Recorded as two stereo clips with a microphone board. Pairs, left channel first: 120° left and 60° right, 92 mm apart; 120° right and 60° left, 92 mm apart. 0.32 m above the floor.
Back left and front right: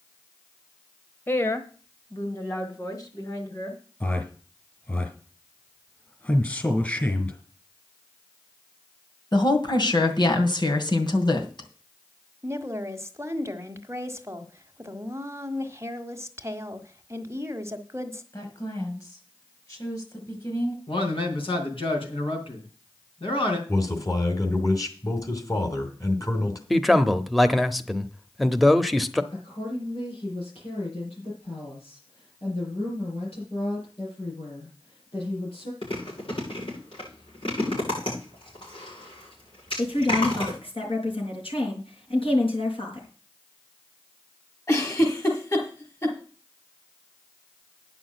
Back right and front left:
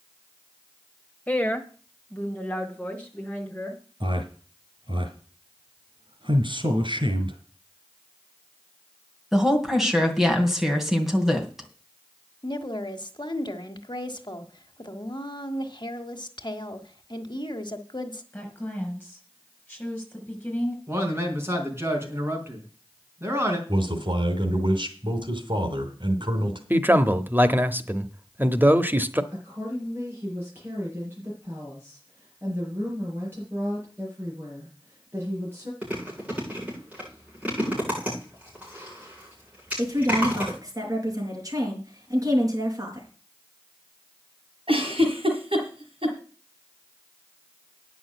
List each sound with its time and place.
1.3 s a woman speaking: 175° left, 1.3 m; by 3.8 s 165° left, 4 m
4.0 s a man speaking: 50° left, 2.5 m
9.3 s a woman speaking: 145° left, 2.5 m
12.4 s a woman speaking: 115° right, 1.5 m
18.3 s a woman speaking: 170° left, 5.5 m
20.9 s a man speaking: 120° left, 4 m
23.7 s a man speaking: 75° left, 3 m
26.7 s a man speaking: 25° left, 0.9 m
29.3 s a woman speaking: 130° left, 6 m
35.8 s chewing: 135° left, 9.5 m
39.8 s a woman speaking: 110° left, 5 m
44.7 s a giggle: 65° left, 4 m